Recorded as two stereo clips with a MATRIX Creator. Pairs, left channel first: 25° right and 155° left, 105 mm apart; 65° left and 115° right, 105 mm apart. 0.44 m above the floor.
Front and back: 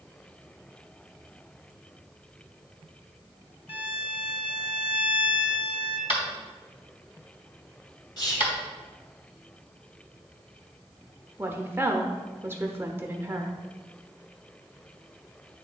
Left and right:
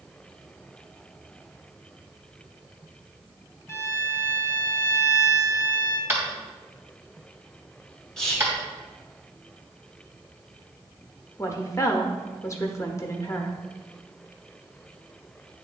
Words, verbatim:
What he felt was reflected in her.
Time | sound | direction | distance
3.7 | a violin | 5° left | 0.8 m
6.1 | tapping | 45° right | 3 m
8.2 | whispering | 10° right | 1.8 m
11.4 | a woman speaking | 105° left | 0.8 m